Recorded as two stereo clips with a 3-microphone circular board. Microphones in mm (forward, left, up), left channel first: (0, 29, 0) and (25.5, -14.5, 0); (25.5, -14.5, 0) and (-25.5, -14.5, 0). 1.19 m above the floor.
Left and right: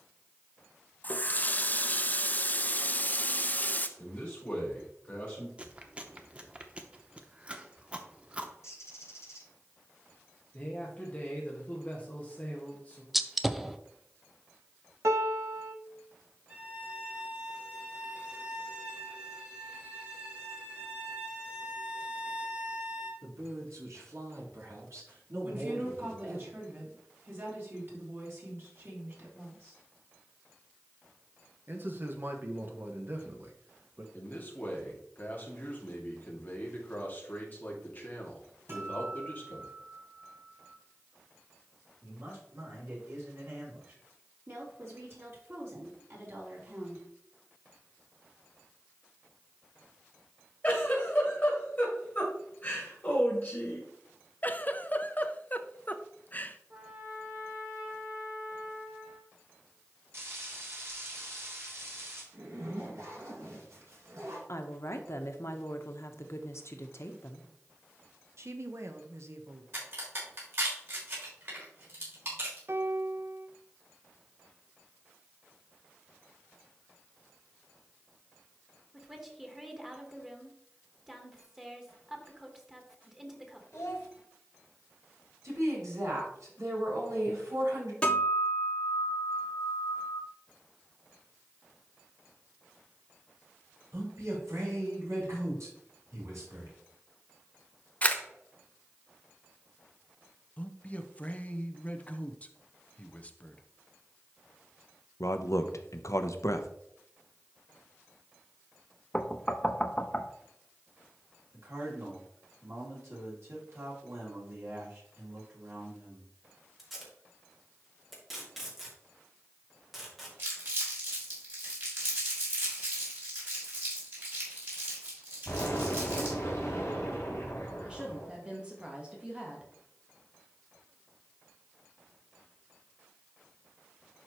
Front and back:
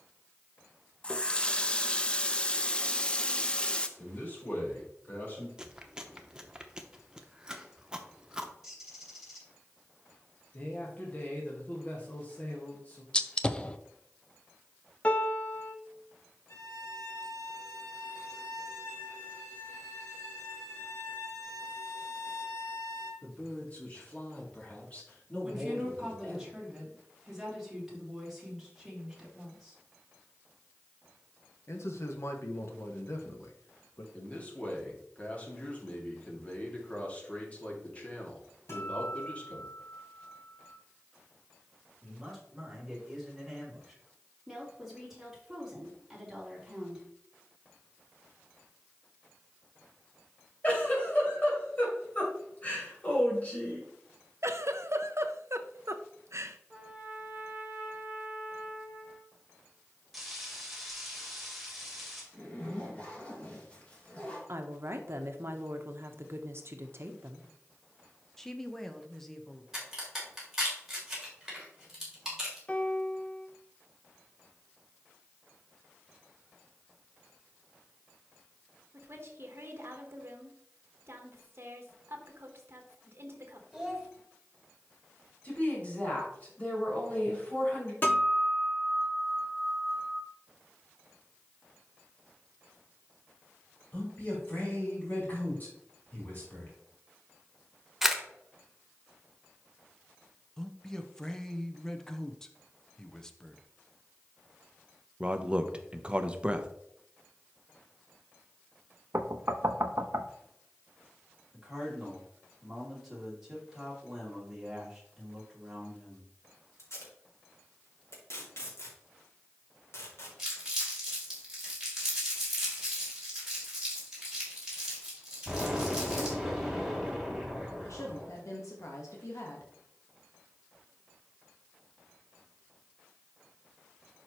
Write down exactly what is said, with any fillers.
In this way, fasten. Day after day, the little vessel sailed so... The birds which fly, perhaps. No when Fyodor Pavlovich heard of it, his attitude to the boy seemed changed at once. Instances might be multiplied indefinitely, but in this way, passengers may be conveyed across straits like the Channel without the discomfort. You must mind it isn't an ambush. Milk was retailed frozen at a dollar a pound. Oh, gee. I will write them if my lord will have the goodness to dictate them. She bewailed his evil. With which he hurried out of the room, down the stairs, up the coach steps, and into the coach. To be exact, there were only four hundred... Don't be afraid, Redcoat, he whispered. Don't be afraid, Redcoat, he whispered. Rod looked and caught his breath. The Cardinal mounted to the tip-top limb of the ash and looked around him. I shouldn't have been surprised if you had.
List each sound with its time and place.
1.0 s a running tap: 70° left, 0.5 m
4.0 s a man speaking: 60° left, 4.5 m
5.6 s chewing: 115° right, 0.8 m
8.6 s a bird: 95° left, 3.5 m
10.5 s a man speaking: 60° left, 1.7 m
13.1 s a gunshot: 15° left, 0.5 m
15.0 s a piano: 60° right, 1.0 m
16.5 s a violin: 5° left, 2.0 m
23.2 s a man speaking: 65° right, 3 m
25.4 s a woman speaking: 95° right, 3 m
31.7 s a man speaking: 20° right, 1.4 m
34.1 s a man speaking: 65° left, 2 m
38.7 s a guitar: 25° right, 3 m
42.0 s a man speaking: 90° right, 3.5 m
44.5 s a woman speaking: 90° right, 4 m
50.6 s a giggle: 60° left, 3 m
54.4 s a giggle: 170° left, 0.5 m
56.7 s a trumpet: 110° right, 2.5 m
60.1 s frying: 95° right, 2.0 m
62.3 s a zipper: 65° right, 2.5 m
64.5 s a woman speaking: 145° left, 1.0 m
68.4 s a woman speaking: 85° right, 1.0 m
69.7 s a crack: 95° right, 5 m
72.7 s a piano: 60° right, 0.6 m
78.9 s a woman speaking: 140° right, 1.4 m
83.7 s a child speaking: 90° left, 3.5 m
85.4 s a woman speaking: 60° right, 4.5 m
88.0 s a guitar: 50° left, 2 m
93.9 s a man speaking: 50° right, 4 m
98.0 s a camera shutter: 100° left, 0.9 m
100.6 s a man speaking: 75° left, 0.8 m
105.2 s a man speaking: 115° left, 0.8 m
109.1 s knocking: 170° right, 0.7 m
111.5 s a man speaking: 95° right, 2.5 m
116.8 s tape being pulled: 30° left, 2.5 m
120.4 s crumpling: 100° right, 4 m
125.5 s an explosion: 90° left, 4 m
127.8 s a woman speaking: 10° left, 1.4 m